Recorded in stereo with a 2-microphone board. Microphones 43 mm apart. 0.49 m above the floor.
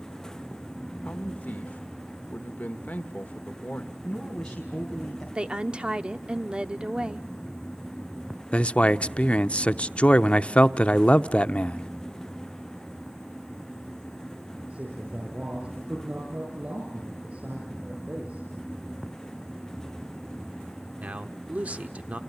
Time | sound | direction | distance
1.1 | a man speaking | 40° left (ahead or behind) | 1.6 m
4.0 | a woman speaking | 15° left (ahead or behind) | 3 m
5.3 | a woman speaking | 25° right (ahead or behind) | 0.8 m
8.5 | a man speaking | 30° left (ahead or behind) | 0.7 m
14.7 | a man speaking | 35° right (ahead or behind) | 8 m
21.0 | a man speaking | 40° right (ahead or behind) | 0.9 m